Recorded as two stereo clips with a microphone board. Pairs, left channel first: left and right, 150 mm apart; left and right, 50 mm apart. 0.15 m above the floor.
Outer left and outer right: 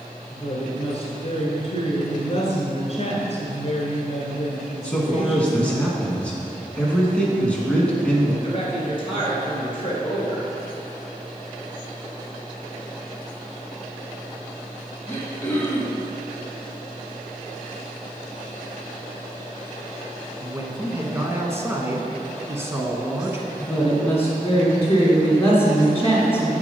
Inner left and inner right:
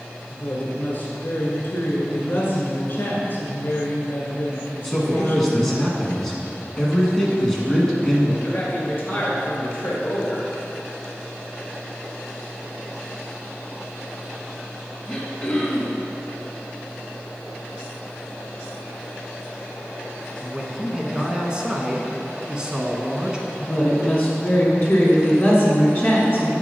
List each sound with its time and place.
0.3 s a woman speaking: 45° left (ahead or behind), 1.4 m
4.8 s a man speaking: 10° left (ahead or behind), 1.6 m
8.4 s a man speaking: 35° left (ahead or behind), 2.5 m
15.1 s throat clearing: 15° left (ahead or behind), 1.3 m
20.4 s a man speaking: 15° right (ahead or behind), 1.1 m
23.6 s a woman speaking: 20° left (ahead or behind), 1.5 m